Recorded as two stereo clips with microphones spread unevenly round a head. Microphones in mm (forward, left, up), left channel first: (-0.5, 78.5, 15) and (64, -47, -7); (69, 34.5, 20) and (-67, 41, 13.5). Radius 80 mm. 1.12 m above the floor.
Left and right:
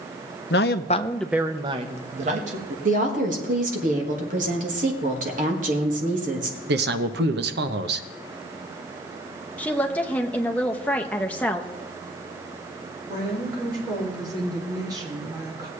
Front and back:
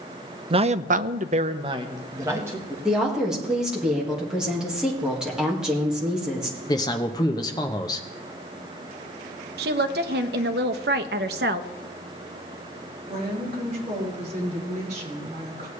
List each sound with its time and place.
0.5 s a man speaking: 130° left, 0.6 m; by 2.8 s 105° right, 1.7 m
2.9 s a woman speaking: 95° right, 1.7 m
6.7 s a man speaking: 70° right, 0.8 m
9.6 s a woman speaking: 160° right, 0.8 m
13.1 s a woman speaking: 130° right, 3 m